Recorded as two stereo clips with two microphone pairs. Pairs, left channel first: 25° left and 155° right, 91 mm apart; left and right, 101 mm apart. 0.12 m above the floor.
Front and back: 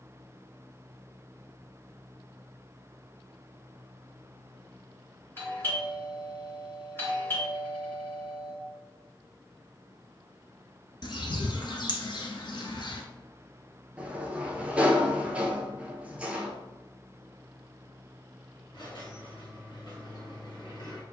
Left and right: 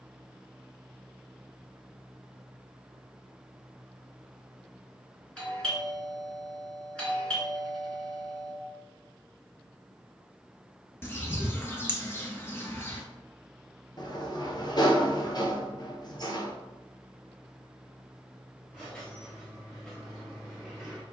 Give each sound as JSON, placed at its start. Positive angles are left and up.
{"t": 5.4, "sound": "a doorbell", "azimuth_deg": 25, "distance_m": 1.6}
{"t": 11.0, "sound": "a bird", "azimuth_deg": 25, "distance_m": 0.8}
{"t": 14.0, "sound": "a sliding door", "azimuth_deg": 130, "distance_m": 0.7}
{"t": 18.7, "sound": "a squeak", "azimuth_deg": 5, "distance_m": 1.3}